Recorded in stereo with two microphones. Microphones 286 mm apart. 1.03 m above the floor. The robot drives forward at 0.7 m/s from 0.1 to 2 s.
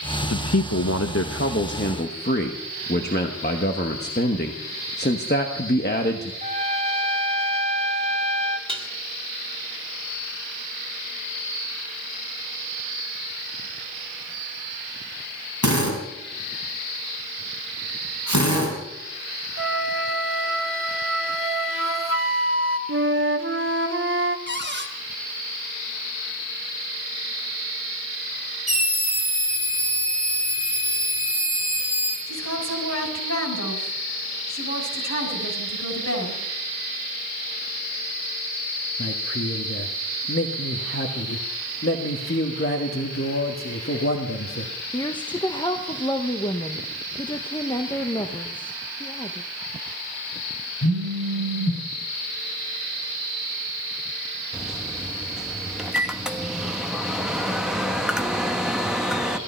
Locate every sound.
0.2 s a man speaking: 60° left (ahead or behind), 0.9 m; by 6.3 s 35° left (ahead or behind), 1.3 m
6.4 s a trumpet: 25° right (ahead or behind), 1.1 m
8.7 s dishes clattering: 20° right (ahead or behind), 2.5 m
15.6 s a drill: 85° left, 6 m
19.6 s a flute: 45° right (ahead or behind), 1.4 m
22.9 s a flute: 45° right (ahead or behind), 1.1 m
24.5 s a cupboard door: 40° right (ahead or behind), 1.1 m
28.7 s a scream: 55° left (ahead or behind), 1.3 m
32.3 s a woman speaking: 60° left (ahead or behind), 4 m
39.0 s a man speaking: 45° left (ahead or behind), 1.7 m
44.9 s a woman speaking: 15° left (ahead or behind), 1.0 m
50.8 s a phone buzzing: 75° left (ahead or behind), 5.5 m
54.5 s a microwave: centre (ahead or behind), 1.2 m